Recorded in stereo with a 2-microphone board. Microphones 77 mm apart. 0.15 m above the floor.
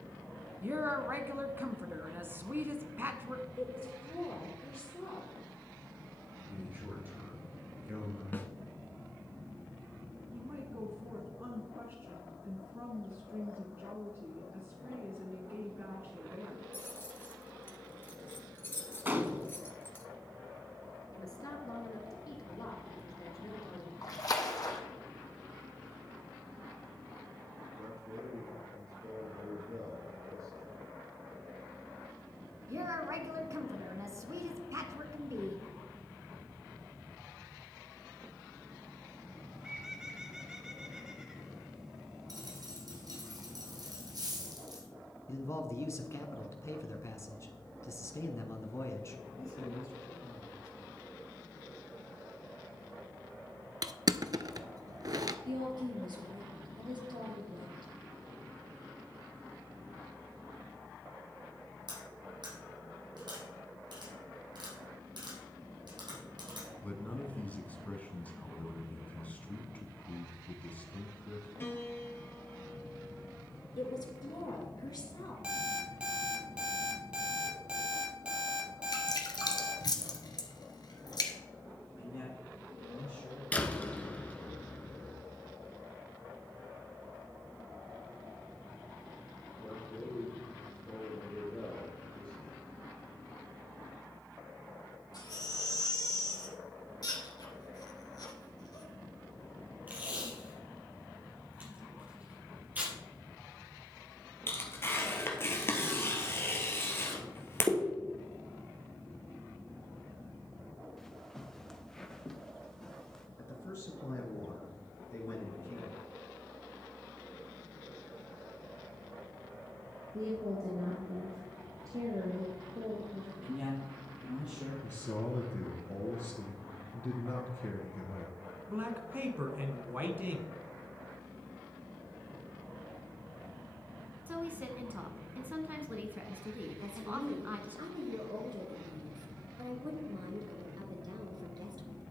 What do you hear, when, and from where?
0.6 s a woman speaking: 25° right (ahead or behind), 1.2 m
3.6 s a woman speaking: 20° left (ahead or behind), 5.5 m
6.5 s a man speaking: 25° right (ahead or behind), 3.5 m
8.3 s a snare drum: 25° left (ahead or behind), 1.0 m
10.3 s a woman speaking: 30° right (ahead or behind), 1.3 m
16.7 s keys jangling: 25° left (ahead or behind), 1.5 m
19.1 s a gunshot: 25° right (ahead or behind), 1.1 m
21.1 s a woman speaking: 50° left (ahead or behind), 3 m
24.0 s a splash: 50° left (ahead or behind), 1.9 m
27.8 s a man speaking: 50° right (ahead or behind), 2 m
32.7 s a woman speaking: 40° right (ahead or behind), 1.4 m
39.5 s a bird: 10° right (ahead or behind), 1.5 m
42.3 s a dropped coin: 50° right (ahead or behind), 3 m
45.3 s a man speaking: 35° left (ahead or behind), 1.3 m
49.4 s a man speaking: 40° left (ahead or behind), 3 m
53.8 s crushing: 55° right (ahead or behind), 0.6 m
55.5 s a woman speaking: 65° right (ahead or behind), 3.5 m
61.9 s cutlery clinking: 65° right (ahead or behind), 4.5 m
66.8 s a man speaking: 20° left (ahead or behind), 1.5 m
71.6 s a piano: 25° left (ahead or behind), 1.3 m
73.8 s a woman speaking: 55° left (ahead or behind), 2.5 m
75.4 s an alarm clock: 10° right (ahead or behind), 2.5 m
78.9 s dripping: 55° left (ahead or behind), 1.4 m
82.0 s a man speaking: 35° left (ahead or behind), 3.5 m
83.5 s a door slam: 20° left (ahead or behind), 1.4 m
89.6 s a man speaking: 15° left (ahead or behind), 4 m
95.1 s a baby crying: 50° left (ahead or behind), 1.8 m
99.9 s tape being pulled: 20° right (ahead or behind), 4.5 m
104.5 s tearing paper: 30° left (ahead or behind), 1.9 m
111.0 s footsteps: 5° left (ahead or behind), 1.0 m
113.4 s a man speaking: 35° left (ahead or behind), 2.5 m
120.1 s a woman speaking: 45° right (ahead or behind), 2.5 m
123.4 s a man speaking: 10° right (ahead or behind), 3.5 m
124.8 s a man speaking: 30° left (ahead or behind), 2 m
128.7 s a man speaking: 25° right (ahead or behind), 1.7 m
134.3 s a woman speaking: 25° right (ahead or behind), 1.3 m
136.8 s a woman speaking: 55° right (ahead or behind), 1.9 m